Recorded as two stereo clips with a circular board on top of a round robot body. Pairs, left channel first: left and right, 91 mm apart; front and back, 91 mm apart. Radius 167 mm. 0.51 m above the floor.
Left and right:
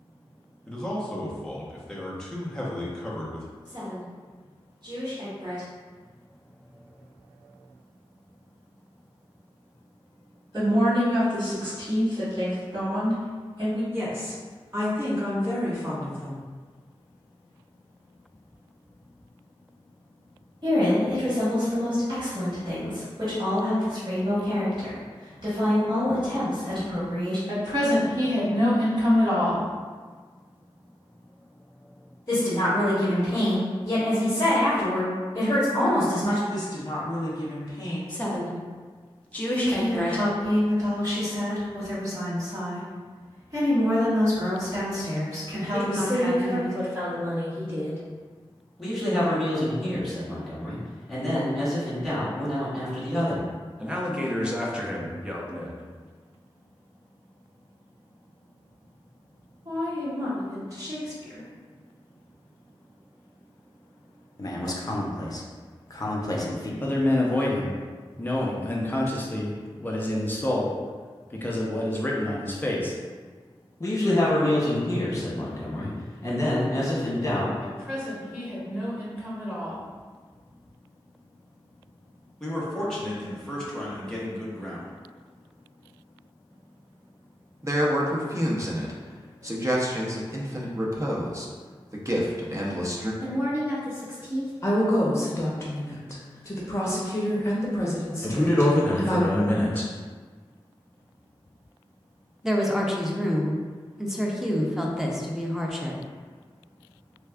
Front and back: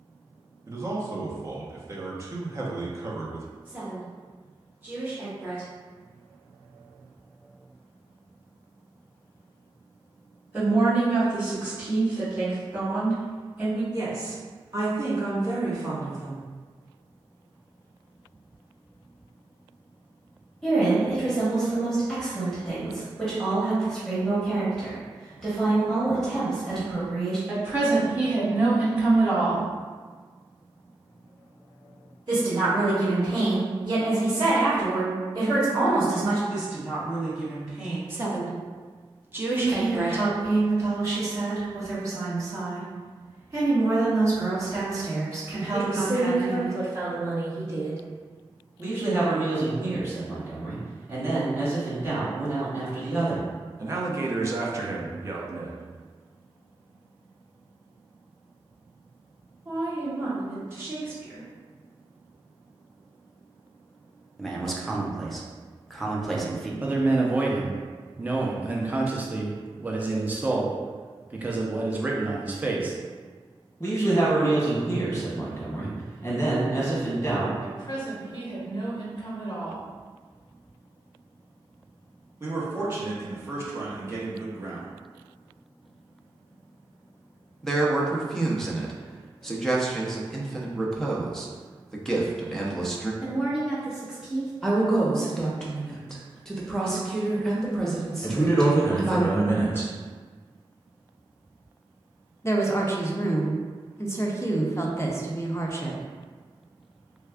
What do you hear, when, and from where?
0.7 s a man speaking: 165° left, 0.9 m
3.6 s a woman speaking: 115° right, 1.4 m
10.5 s a woman speaking: 115° right, 1.9 m
13.9 s a woman speaking: 145° right, 1.4 m
20.6 s a woman speaking: 85° right, 1.3 m
27.5 s a woman speaking: 120° right, 1.9 m
32.3 s a woman speaking: 145° left, 1.8 m
36.5 s a woman speaking: 110° left, 1.8 m
38.1 s a woman speaking: 145° left, 0.9 m
39.5 s a woman speaking: 135° right, 1.6 m
45.7 s a woman speaking: 140° right, 1.5 m
48.8 s a man speaking: straight behind, 1.3 m
53.8 s a man speaking: 160° right, 0.8 m
59.6 s a woman speaking: 125° right, 1.5 m
64.4 s a man speaking: 90° left, 0.8 m
66.8 s a man speaking: 130° left, 0.7 m
73.8 s a man speaking: 55° left, 1.0 m
77.6 s a woman speaking: 30° right, 1.0 m
82.4 s a man speaking: 165° left, 1.1 m
87.6 s a man speaking: 85° right, 0.8 m
93.2 s a woman speaking: 105° right, 1.0 m
94.6 s a woman speaking: 80° left, 1.0 m
98.2 s a man speaking: 35° left, 0.8 m
102.4 s a woman speaking: 5° right, 0.7 m